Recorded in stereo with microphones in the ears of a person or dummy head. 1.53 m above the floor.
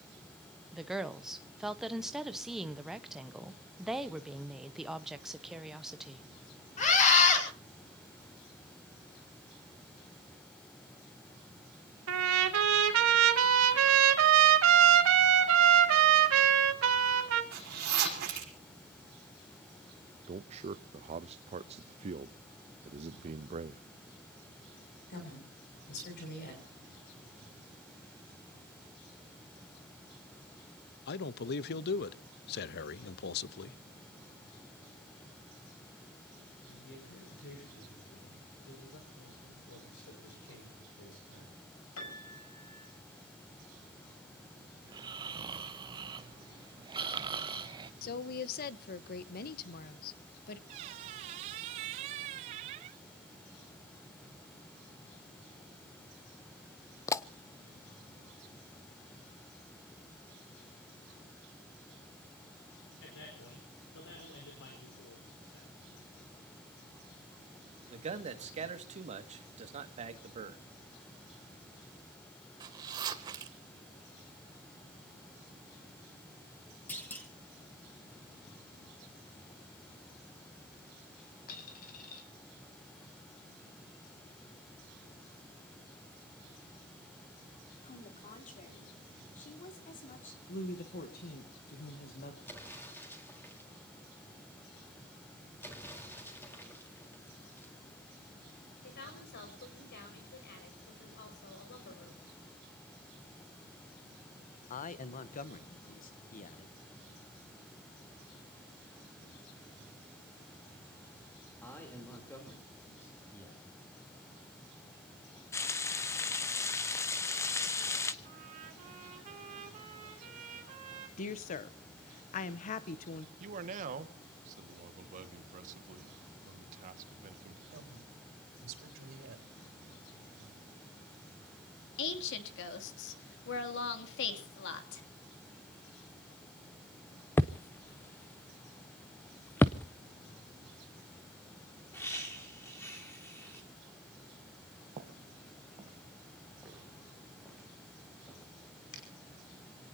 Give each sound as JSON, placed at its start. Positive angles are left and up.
{"t": 0.7, "sound": "a woman speaking", "side_deg": -5, "distance_m": 1.0}
{"t": 6.8, "sound": "a scream", "side_deg": 40, "distance_m": 7.5}
{"t": 12.1, "sound": "a trumpet", "side_deg": -80, "distance_m": 2.0}
{"t": 17.5, "sound": "a zipper", "side_deg": -60, "distance_m": 6.0}
{"t": 20.3, "sound": "a man speaking", "side_deg": -35, "distance_m": 0.6}
{"t": 25.1, "sound": "a woman speaking", "side_deg": 55, "distance_m": 7.0}
{"t": 31.1, "sound": "a man speaking", "side_deg": 60, "distance_m": 0.8}
{"t": 36.7, "sound": "a man speaking", "side_deg": 60, "distance_m": 6.0}
{"t": 42.0, "sound": "a piano", "side_deg": 80, "distance_m": 5.0}
{"t": 44.8, "sound": "snoring", "side_deg": -25, "distance_m": 0.9}
{"t": 48.0, "sound": "a woman speaking", "side_deg": 55, "distance_m": 1.1}
{"t": 50.7, "sound": "a squeak", "side_deg": -30, "distance_m": 0.7}
{"t": 57.1, "sound": "a pop", "side_deg": 20, "distance_m": 0.5}
{"t": 63.0, "sound": "a man speaking", "side_deg": 65, "distance_m": 4.0}
{"t": 67.9, "sound": "a man speaking", "side_deg": -40, "distance_m": 1.9}
{"t": 72.6, "sound": "a zipper", "side_deg": -25, "distance_m": 1.8}
{"t": 76.9, "sound": "a clunk", "side_deg": 10, "distance_m": 2.0}
{"t": 81.5, "sound": "a dropped coin", "side_deg": 50, "distance_m": 4.5}
{"t": 87.8, "sound": "a woman speaking", "side_deg": 40, "distance_m": 3.5}
{"t": 90.5, "sound": "a woman speaking", "side_deg": 50, "distance_m": 2.0}
{"t": 92.5, "sound": "an explosion", "side_deg": 15, "distance_m": 4.0}
{"t": 98.8, "sound": "a woman speaking", "side_deg": 55, "distance_m": 5.5}
{"t": 104.7, "sound": "a man speaking", "side_deg": 40, "distance_m": 1.0}
{"t": 111.6, "sound": "a man speaking", "side_deg": 10, "distance_m": 3.5}
{"t": 115.5, "sound": "frying", "side_deg": 15, "distance_m": 1.0}
{"t": 118.2, "sound": "a trumpet", "side_deg": -45, "distance_m": 5.0}
{"t": 121.2, "sound": "a woman speaking", "side_deg": 40, "distance_m": 0.8}
{"t": 123.4, "sound": "a man speaking", "side_deg": -45, "distance_m": 1.7}
{"t": 127.7, "sound": "a woman speaking", "side_deg": -70, "distance_m": 3.5}
{"t": 132.0, "sound": "a woman speaking", "side_deg": 65, "distance_m": 2.5}
{"t": 137.4, "sound": "hammering", "side_deg": 10, "distance_m": 0.5}
{"t": 141.9, "sound": "laughter", "side_deg": 15, "distance_m": 3.5}
{"t": 145.0, "sound": "footsteps", "side_deg": -40, "distance_m": 2.5}
{"t": 148.9, "sound": "a finger snap", "side_deg": 60, "distance_m": 5.5}